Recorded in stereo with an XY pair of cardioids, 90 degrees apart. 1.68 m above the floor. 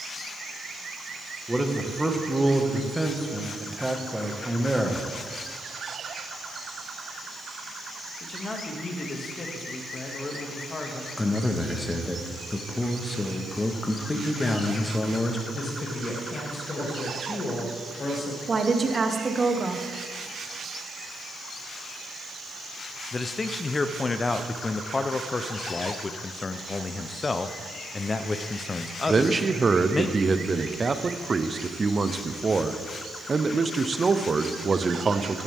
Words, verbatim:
What is the first rule of defense when attacked by a chimera? It should not be needed as stick as we read, or it will be hard. Another letter said that the poor soul broke completely down when he saw Laura's. This could be a cast or a tool or a supply. Why did you ask the Golgoth? The distinction here pointed out between the part of a person's life which concerns only himself and that which concerns others. Then she heard that he had been a Catholic priest a few months before, and that Mister Snowford was in consultation.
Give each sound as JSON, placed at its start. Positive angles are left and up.
{"t": 1.5, "sound": "a man speaking", "azimuth_deg": -5, "distance_m": 1.8}
{"t": 8.2, "sound": "a man speaking", "azimuth_deg": 45, "distance_m": 2.5}
{"t": 11.2, "sound": "a man speaking", "azimuth_deg": 25, "distance_m": 1.6}
{"t": 15.5, "sound": "a woman speaking", "azimuth_deg": 45, "distance_m": 3.0}
{"t": 18.5, "sound": "a woman speaking", "azimuth_deg": -35, "distance_m": 1.4}
{"t": 23.1, "sound": "a man speaking", "azimuth_deg": 35, "distance_m": 0.8}
{"t": 29.1, "sound": "a man speaking", "azimuth_deg": -30, "distance_m": 0.9}